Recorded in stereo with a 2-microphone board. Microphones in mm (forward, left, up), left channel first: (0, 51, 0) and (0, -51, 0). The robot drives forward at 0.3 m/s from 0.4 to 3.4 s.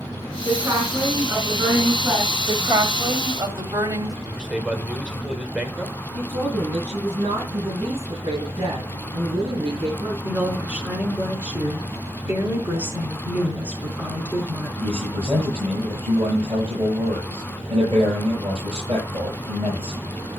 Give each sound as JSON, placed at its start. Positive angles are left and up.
{"t": 0.5, "sound": "a woman speaking", "side_deg": -35, "distance_m": 3.0}
{"t": 2.5, "sound": "a woman speaking", "side_deg": -40, "distance_m": 1.5}
{"t": 4.2, "sound": "a man speaking", "side_deg": -10, "distance_m": 1.3}
{"t": 6.1, "sound": "a woman speaking", "side_deg": -55, "distance_m": 5.5}
{"t": 10.2, "sound": "a woman speaking", "side_deg": -20, "distance_m": 4.0}
{"t": 14.8, "sound": "a man speaking", "side_deg": -75, "distance_m": 7.0}